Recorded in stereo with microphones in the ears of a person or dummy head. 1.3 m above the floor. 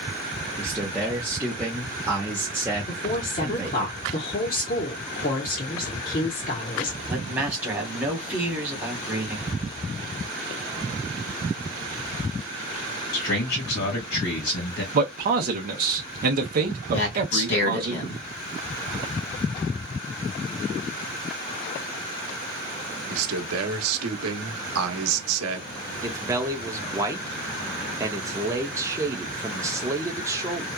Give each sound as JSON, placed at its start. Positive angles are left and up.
{"t": 0.6, "sound": "a man speaking", "side_deg": -10, "distance_m": 0.8}
{"t": 2.9, "sound": "a woman speaking", "side_deg": 40, "distance_m": 0.9}
{"t": 7.1, "sound": "a man speaking", "side_deg": -10, "distance_m": 1.2}
{"t": 13.1, "sound": "a man speaking", "side_deg": 65, "distance_m": 1.6}
{"t": 14.9, "sound": "a man speaking", "side_deg": -45, "distance_m": 0.6}
{"t": 16.9, "sound": "a man speaking", "side_deg": 65, "distance_m": 1.7}
{"t": 23.1, "sound": "a man speaking", "side_deg": -80, "distance_m": 0.8}
{"t": 26.0, "sound": "a man speaking", "side_deg": -15, "distance_m": 0.6}